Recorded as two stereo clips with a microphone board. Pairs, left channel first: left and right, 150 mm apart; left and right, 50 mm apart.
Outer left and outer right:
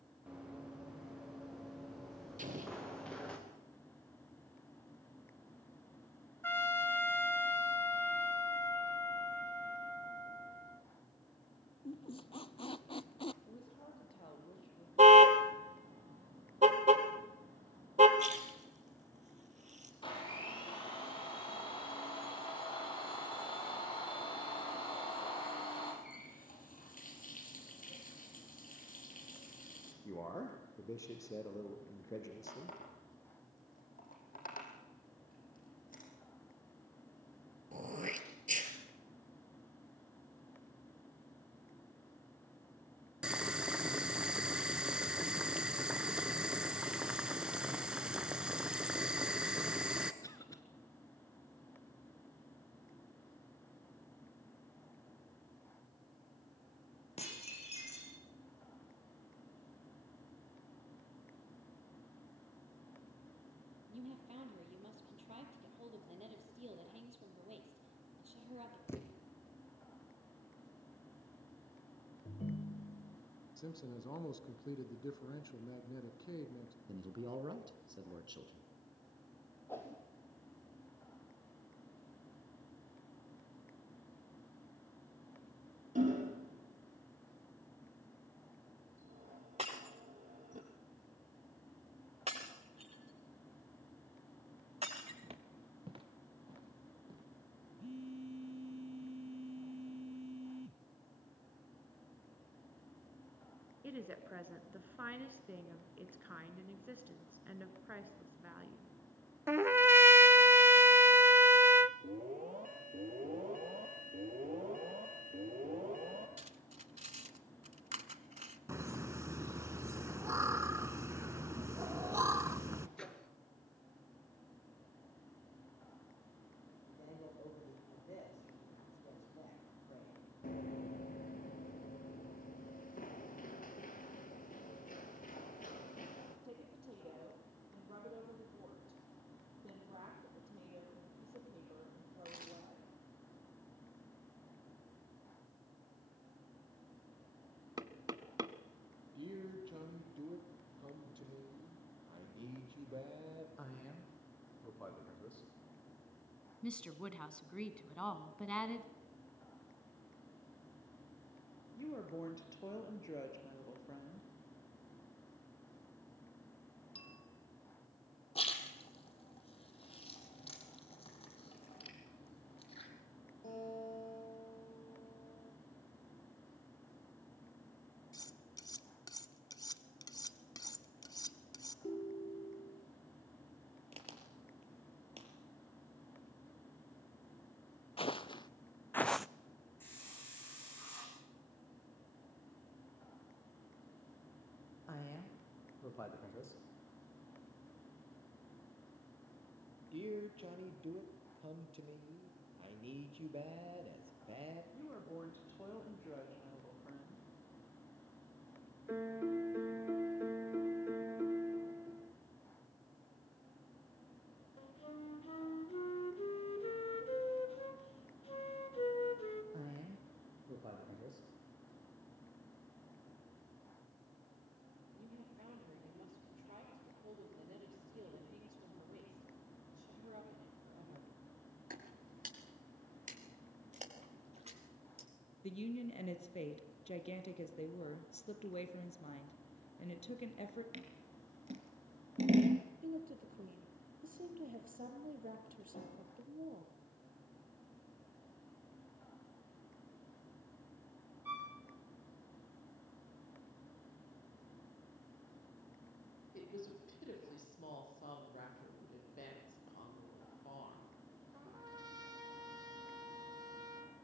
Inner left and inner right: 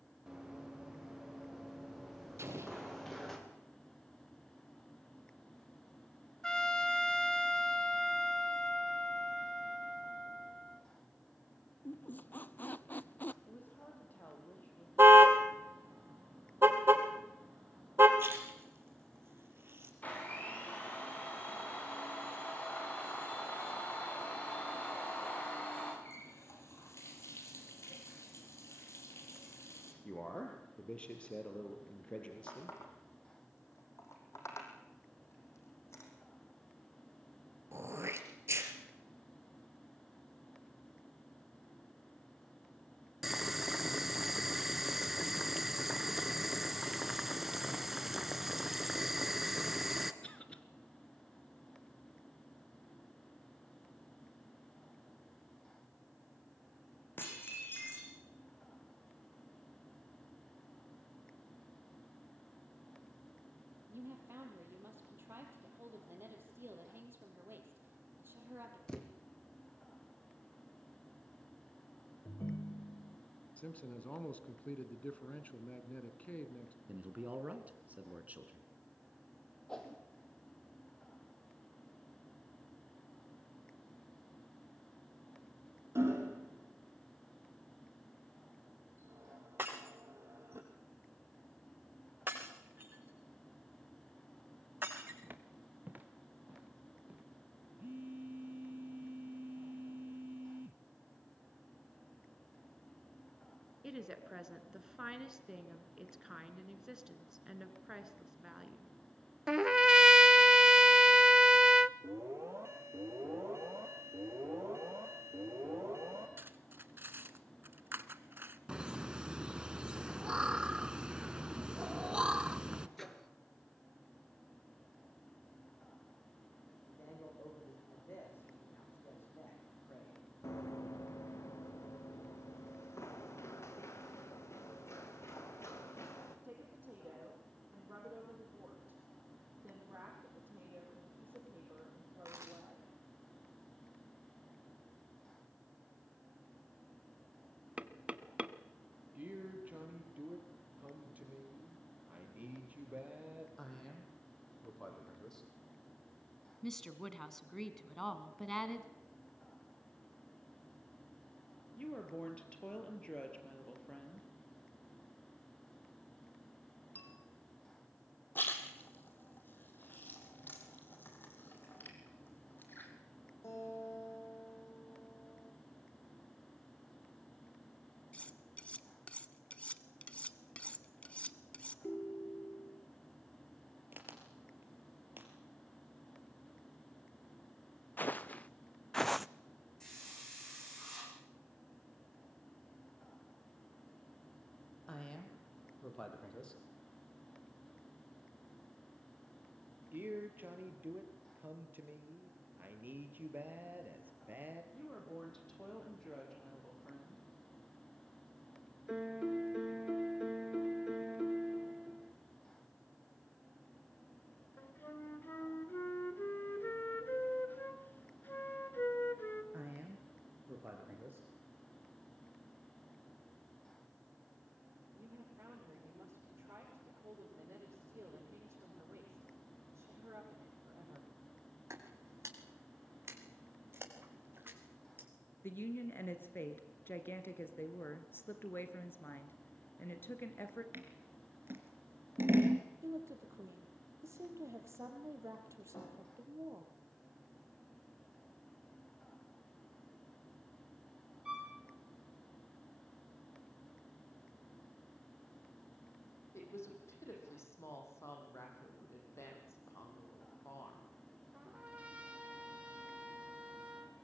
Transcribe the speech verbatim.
You are? The bishop said a little incredulously. Simpson has almost completed the differential magnetic cave next. Then it'll be all right, said Lord Chiltern. It is at present the finest thing of its kind in existence, and of priceless value. Dangle over the abyss and you have to get his neck straight. Take a potato and rub it over the wart. Then wrap the potato in a piece of paper and throw it away. Dear Johnny Dewitt, come to me. I need you bad. I am, replied the princess. Mister Woodhouse agreed to it all, but added, You are born to toil and drudge, my little friend. I am, replied the princess. Dear Johnny Dewitt, come to me. I need you bad as bad. You are born to toil and drudge, my little friend. I am, replied the princess. You have found her. You must contrive to get hold of the netted steel that hangs from her waist. Shut her up again forever. The Union and its fate, gigantic as they were, slipped away from his mind, and it took an effort. He looked at the Queen. He seemed to have suddenly wrapped herself up in wool. It was a pitifully small solid wrapper that advanced upon the little farm.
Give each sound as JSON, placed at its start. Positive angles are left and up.
{"t": 0.3, "sound": "running footsteps", "side_deg": -5, "distance_m": 8.0}
{"t": 2.4, "sound": "an explosion", "side_deg": -70, "distance_m": 2.5}
{"t": 6.4, "sound": "a trumpet", "side_deg": 15, "distance_m": 1.6}
{"t": 11.8, "sound": "a squeak", "side_deg": 40, "distance_m": 0.6}
{"t": 13.4, "sound": "a woman speaking", "side_deg": 40, "distance_m": 6.0}
{"t": 15.0, "sound": "a car horn", "side_deg": -55, "distance_m": 3.0}
{"t": 18.2, "sound": "a splash", "side_deg": -55, "distance_m": 3.5}
{"t": 20.0, "sound": "a blender", "side_deg": 35, "distance_m": 8.0}
{"t": 26.0, "sound": "a running tap", "side_deg": 75, "distance_m": 4.0}
{"t": 30.0, "sound": "a man speaking", "side_deg": 25, "distance_m": 3.5}
{"t": 32.5, "sound": "a running tap", "side_deg": 75, "distance_m": 4.5}
{"t": 37.7, "sound": "throat clearing", "side_deg": -65, "distance_m": 3.0}
{"t": 43.2, "sound": "boiling", "side_deg": -5, "distance_m": 1.4}
{"t": 50.2, "sound": "a cough", "side_deg": 25, "distance_m": 2.5}
{"t": 57.2, "sound": "dishes clattering", "side_deg": 50, "distance_m": 6.5}
{"t": 63.9, "sound": "a woman speaking", "side_deg": -50, "distance_m": 5.5}
{"t": 68.9, "sound": "a thud", "side_deg": 15, "distance_m": 2.5}
{"t": 72.2, "sound": "a ringtone", "side_deg": 50, "distance_m": 1.8}
{"t": 73.6, "sound": "a man speaking", "side_deg": 30, "distance_m": 1.5}
{"t": 76.9, "sound": "a man speaking", "side_deg": -35, "distance_m": 2.0}
{"t": 79.7, "sound": "a whoosh", "side_deg": 15, "distance_m": 4.0}
{"t": 86.0, "sound": "hammering", "side_deg": -65, "distance_m": 4.5}
{"t": 89.6, "sound": "breaking glass", "side_deg": -50, "distance_m": 6.5}
{"t": 95.2, "sound": "footsteps", "side_deg": -45, "distance_m": 2.0}
{"t": 97.8, "sound": "a phone buzzing", "side_deg": -45, "distance_m": 1.2}
{"t": 103.8, "sound": "a woman speaking", "side_deg": -15, "distance_m": 2.5}
{"t": 109.5, "sound": "a trumpet", "side_deg": -15, "distance_m": 0.6}
{"t": 112.0, "sound": "an alarm", "side_deg": -75, "distance_m": 5.0}
{"t": 116.4, "sound": "cutlery clinking", "side_deg": -50, "distance_m": 1.0}
{"t": 118.7, "sound": "laughter", "side_deg": -20, "distance_m": 1.6}
{"t": 123.0, "sound": "a microwave", "side_deg": 5, "distance_m": 1.8}
{"t": 126.9, "sound": "a man speaking", "side_deg": 50, "distance_m": 9.5}
{"t": 130.4, "sound": "running footsteps", "side_deg": 80, "distance_m": 0.7}
{"t": 136.4, "sound": "a woman speaking", "side_deg": -35, "distance_m": 6.5}
{"t": 142.2, "sound": "a camera shutter", "side_deg": -85, "distance_m": 4.5}
{"t": 147.8, "sound": "knocking", "side_deg": -25, "distance_m": 1.1}
{"t": 149.2, "sound": "a man speaking", "side_deg": -35, "distance_m": 4.5}
{"t": 153.6, "sound": "a man speaking", "side_deg": 10, "distance_m": 6.5}
{"t": 156.6, "sound": "a woman speaking", "side_deg": 10, "distance_m": 1.8}
{"t": 161.8, "sound": "a woman speaking", "side_deg": 25, "distance_m": 4.0}
{"t": 166.9, "sound": "a bell", "side_deg": 40, "distance_m": 3.0}
{"t": 168.3, "sound": "a splash", "side_deg": 45, "distance_m": 3.0}
{"t": 173.4, "sound": "a guitar", "side_deg": 65, "distance_m": 6.5}
{"t": 178.1, "sound": "cutlery clinking", "side_deg": 25, "distance_m": 1.0}
{"t": 181.8, "sound": "a ringtone", "side_deg": 45, "distance_m": 2.5}
{"t": 183.9, "sound": "a crack", "side_deg": -45, "distance_m": 3.5}
{"t": 188.0, "sound": "footsteps", "side_deg": 40, "distance_m": 1.0}
{"t": 189.8, "sound": "a hiss", "side_deg": 15, "distance_m": 9.5}
{"t": 194.9, "sound": "a man speaking", "side_deg": 20, "distance_m": 4.5}
{"t": 199.9, "sound": "a man speaking", "side_deg": -40, "distance_m": 3.5}
{"t": 204.7, "sound": "a woman speaking", "side_deg": 15, "distance_m": 6.0}
{"t": 208.9, "sound": "a piano", "side_deg": -15, "distance_m": 0.6}
{"t": 214.6, "sound": "a flute", "side_deg": 45, "distance_m": 1.8}
{"t": 219.5, "sound": "a man speaking", "side_deg": -40, "distance_m": 3.5}
{"t": 224.9, "sound": "a woman speaking", "side_deg": -75, "distance_m": 7.0}
{"t": 231.7, "sound": "footsteps", "side_deg": -80, "distance_m": 4.5}
{"t": 235.4, "sound": "a woman speaking", "side_deg": 50, "distance_m": 2.5}
{"t": 240.7, "sound": "scissors", "side_deg": -50, "distance_m": 2.5}
{"t": 242.8, "sound": "a woman speaking", "side_deg": -75, "distance_m": 4.5}
{"t": 245.7, "sound": "a piano", "side_deg": 55, "distance_m": 3.5}
{"t": 251.2, "sound": "a violin", "side_deg": -15, "distance_m": 7.5}
{"t": 256.3, "sound": "a woman speaking", "side_deg": 70, "distance_m": 6.5}
{"t": 261.3, "sound": "a trumpet", "side_deg": -30, "distance_m": 3.0}